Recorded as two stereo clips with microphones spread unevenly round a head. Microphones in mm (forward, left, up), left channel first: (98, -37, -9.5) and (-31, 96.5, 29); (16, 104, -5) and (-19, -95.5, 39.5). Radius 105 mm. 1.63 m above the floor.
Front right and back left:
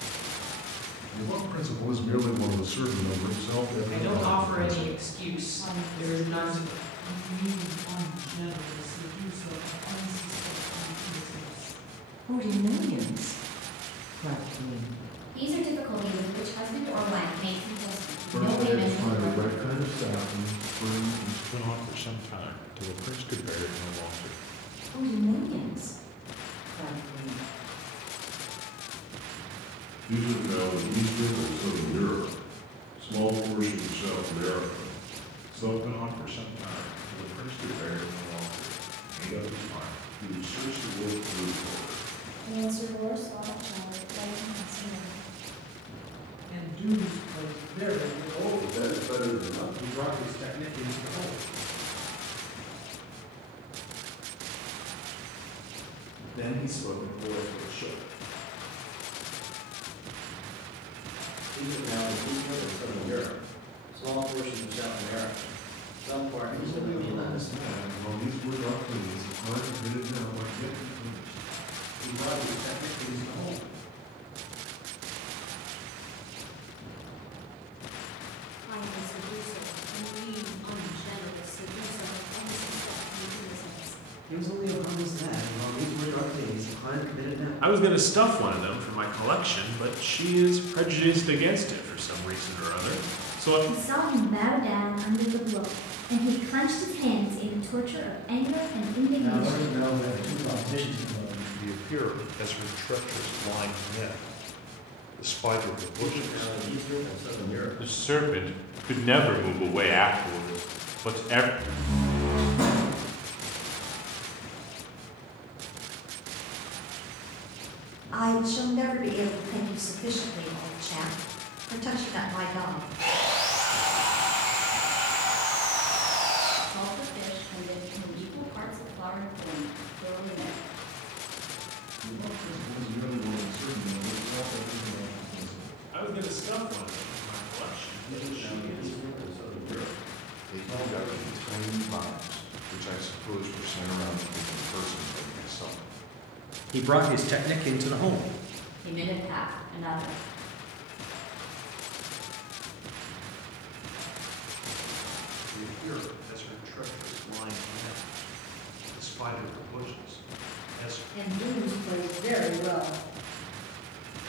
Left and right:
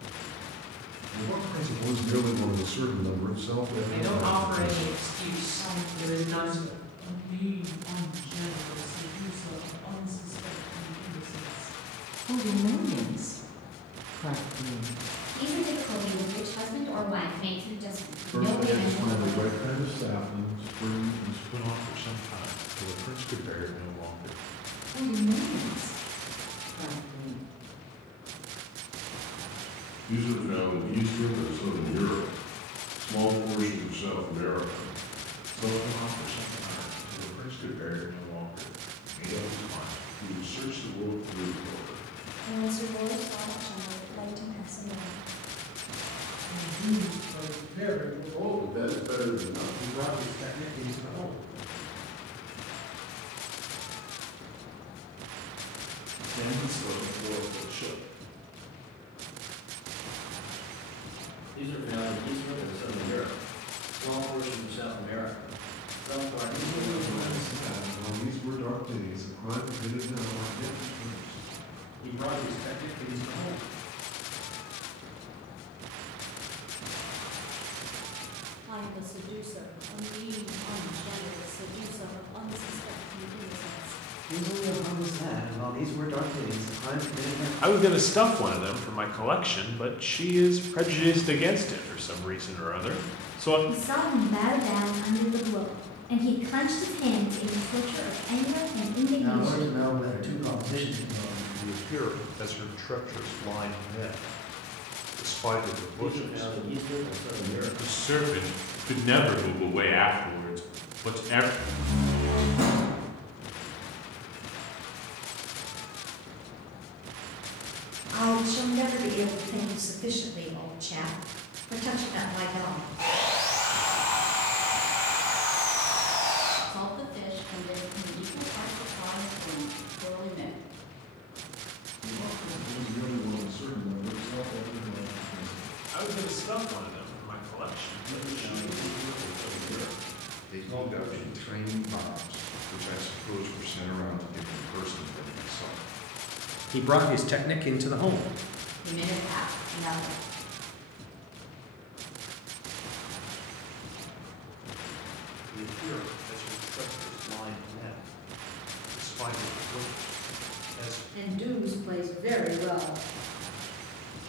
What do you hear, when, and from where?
1.1 s a man speaking: 65° right, 0.7 m
3.9 s a woman speaking: 100° right, 1.7 m
5.6 s a woman speaking: 145° left, 1.7 m
12.3 s a woman speaking: 165° left, 0.5 m
15.3 s a woman speaking: 85° left, 2.0 m
18.3 s a man speaking: 160° right, 1.6 m
21.5 s a man speaking: 15° left, 0.6 m
24.9 s a woman speaking: 65° left, 1.8 m
30.1 s a man speaking: 140° left, 1.8 m
35.8 s a man speaking: 50° left, 1.3 m
42.5 s a woman speaking: 125° left, 0.7 m
46.5 s a woman speaking: 160° right, 2 m
48.3 s a man speaking: 120° right, 2 m
49.8 s a man speaking: 145° right, 0.9 m
56.4 s a man speaking: 100° right, 0.7 m
61.5 s a man speaking: 60° left, 1.3 m
66.5 s a man speaking: 175° right, 1.3 m
72.0 s a man speaking: 105° left, 1.2 m
78.7 s a woman speaking: 75° right, 0.5 m
84.3 s a man speaking: 165° left, 1.0 m
87.6 s a man speaking: 165° left, 0.5 m
93.7 s a woman speaking: 100° left, 0.7 m
99.2 s a man speaking: 100° right, 1.5 m
101.6 s a man speaking: 5° left, 0.6 m
106.0 s a man speaking: 70° right, 0.7 m
107.8 s a man speaking: 40° left, 0.7 m
111.5 s a door slam: 160° right, 1.5 m
118.1 s a woman speaking: 145° right, 1.0 m
123.0 s sawing: 165° left, 1.9 m
126.7 s a woman speaking: 120° left, 1.0 m
132.0 s a man speaking: 135° left, 1.2 m
135.9 s a man speaking: 85° left, 1.4 m
138.1 s a man speaking: 135° right, 1.4 m
140.5 s a man speaking: 30° left, 0.7 m
146.7 s a man speaking: 110° left, 0.6 m
148.8 s a woman speaking: 120° left, 1.4 m
155.5 s a man speaking: 155° left, 0.8 m
161.1 s a woman speaking: 105° right, 1.2 m